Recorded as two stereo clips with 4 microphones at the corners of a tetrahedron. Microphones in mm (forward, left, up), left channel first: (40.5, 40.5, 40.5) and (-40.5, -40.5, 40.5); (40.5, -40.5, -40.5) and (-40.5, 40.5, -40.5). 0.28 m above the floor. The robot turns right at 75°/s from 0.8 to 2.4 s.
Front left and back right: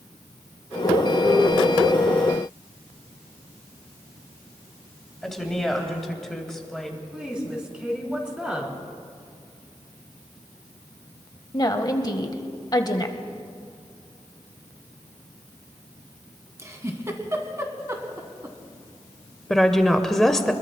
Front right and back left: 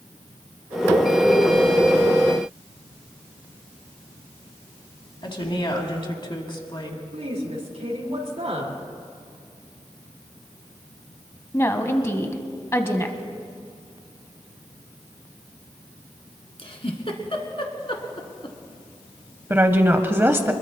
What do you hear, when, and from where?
5.2 s a woman speaking: 40° right, 2.0 m
7.1 s a woman speaking: 145° left, 4 m
11.5 s a woman speaking: 10° left, 1.2 m
16.6 s a giggle: 75° right, 1.6 m
19.5 s a woman speaking: 125° left, 0.9 m